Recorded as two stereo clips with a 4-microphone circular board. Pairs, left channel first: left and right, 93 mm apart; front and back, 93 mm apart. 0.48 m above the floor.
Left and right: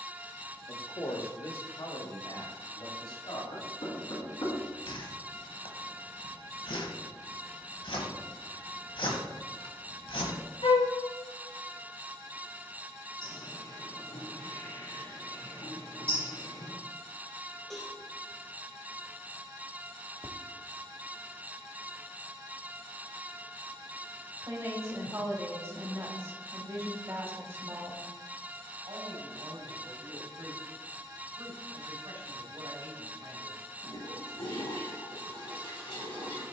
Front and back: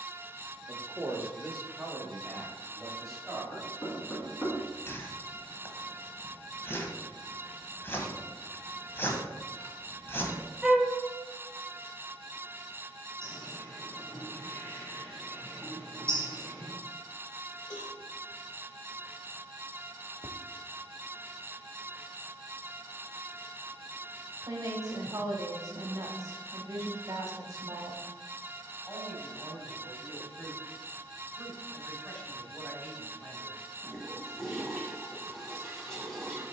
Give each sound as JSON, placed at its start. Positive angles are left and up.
{"t": 0.7, "sound": "a man speaking", "azimuth_deg": 120, "distance_m": 0.9}
{"t": 3.5, "sound": "knocking", "azimuth_deg": 70, "distance_m": 3.5}
{"t": 4.9, "sound": "a whoosh", "azimuth_deg": 65, "distance_m": 1.1}
{"t": 10.6, "sound": "a flute", "azimuth_deg": 95, "distance_m": 0.6}
{"t": 13.2, "sound": "a bird", "azimuth_deg": 80, "distance_m": 3.5}
{"t": 17.7, "sound": "a cowbell", "azimuth_deg": 0, "distance_m": 2.5}
{"t": 20.2, "sound": "tapping", "azimuth_deg": 30, "distance_m": 0.6}
{"t": 24.4, "sound": "a woman speaking", "azimuth_deg": -145, "distance_m": 1.4}
{"t": 28.9, "sound": "a man speaking", "azimuth_deg": -80, "distance_m": 2.5}
{"t": 33.8, "sound": "a toilet flushing", "azimuth_deg": 85, "distance_m": 3.5}